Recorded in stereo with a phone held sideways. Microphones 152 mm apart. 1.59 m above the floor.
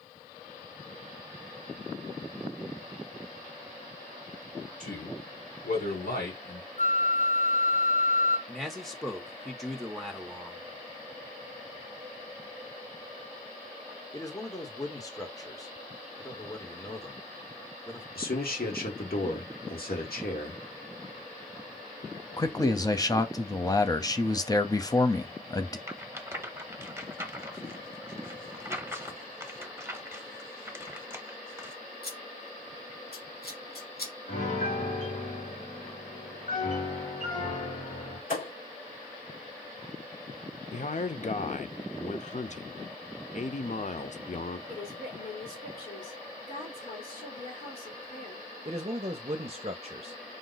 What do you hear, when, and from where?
4.8 s a man speaking: 80° left, 4 m
6.8 s a flute: 50° left (ahead or behind), 0.6 m
8.5 s a man speaking: centre (ahead or behind), 0.9 m
14.1 s a man speaking: 20° left (ahead or behind), 1.1 m
18.1 s a man speaking: 80° left, 1.6 m
22.4 s a man speaking: 25° left (ahead or behind), 0.7 m
25.9 s a rattle: 15° right (ahead or behind), 0.8 m
32.0 s scissors: 85° left, 1.7 m
34.3 s a piano: 70° left (ahead or behind), 4 m
38.3 s a thud: 75° left (ahead or behind), 4.5 m
40.7 s a man speaking: 55° left (ahead or behind), 0.6 m
44.7 s a woman speaking: 75° left (ahead or behind), 3.5 m
48.6 s a man speaking: 40° right (ahead or behind), 0.6 m